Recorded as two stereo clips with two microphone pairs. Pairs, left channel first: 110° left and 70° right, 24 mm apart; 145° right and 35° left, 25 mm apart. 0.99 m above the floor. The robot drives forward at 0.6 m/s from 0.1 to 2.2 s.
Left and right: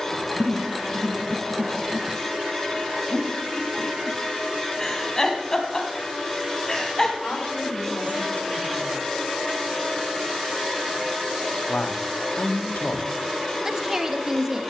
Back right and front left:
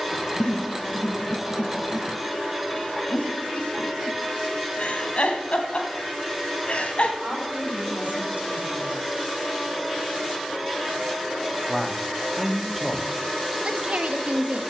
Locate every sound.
0.4 s a giggle: straight behind, 1.1 m
7.2 s a woman speaking: 75° left, 3 m
11.7 s a man speaking: 120° left, 1.4 m
13.6 s a woman speaking: straight ahead, 1.7 m